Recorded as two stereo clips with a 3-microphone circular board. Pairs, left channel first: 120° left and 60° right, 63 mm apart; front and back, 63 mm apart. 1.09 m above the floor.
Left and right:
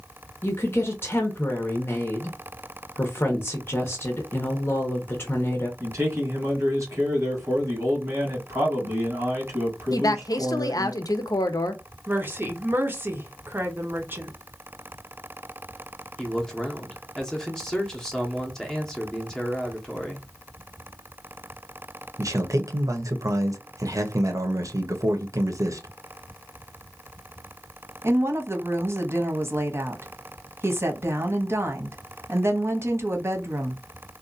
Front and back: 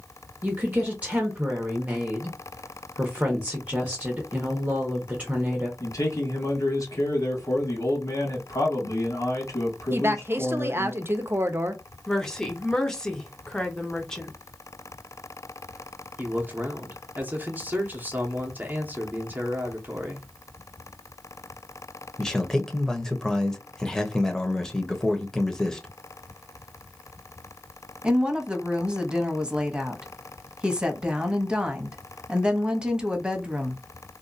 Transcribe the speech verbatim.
You could get a temporary maid, her friend suggested in a lull of the tornado. In taking him under his care, therefore, the old man had probably an eye to a privileged He backed hastily out into the corridor. Mercy, mercy, cried the merchant. He looked round, as if in search of someone to answer the interrogatory. We shall take him by surprise and have him at our mercy before he can resist. In one of the rooms, the dinner was laid out. He sat down and dined, and then went into a bedroom.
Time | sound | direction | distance
0.4 | a woman speaking | 130° left | 0.8 m
5.8 | a man speaking | 20° right | 1.5 m
9.9 | a woman speaking | 130° left | 0.5 m
12.1 | a woman speaking | 70° right | 0.8 m
16.2 | a man speaking | 165° right | 0.8 m
22.2 | a man speaking | 80° right | 0.8 m
28.0 | a woman speaking | 105° right | 0.7 m